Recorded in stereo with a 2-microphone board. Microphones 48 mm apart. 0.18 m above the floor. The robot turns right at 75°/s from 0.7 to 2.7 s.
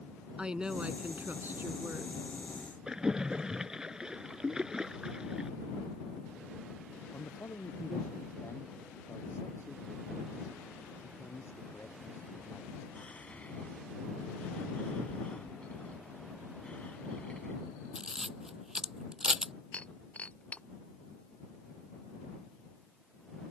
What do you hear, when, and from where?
0.4 s a woman speaking: 155° right; by 2.2 s 45° right
2.9 s a splash: 15° right (ahead or behind)
7.1 s a man speaking: 65° left (ahead or behind)
12.9 s whispering: 30° left (ahead or behind)
17.9 s a camera shutter: 15° right (ahead or behind)
19.7 s breaking glass: 25° left (ahead or behind)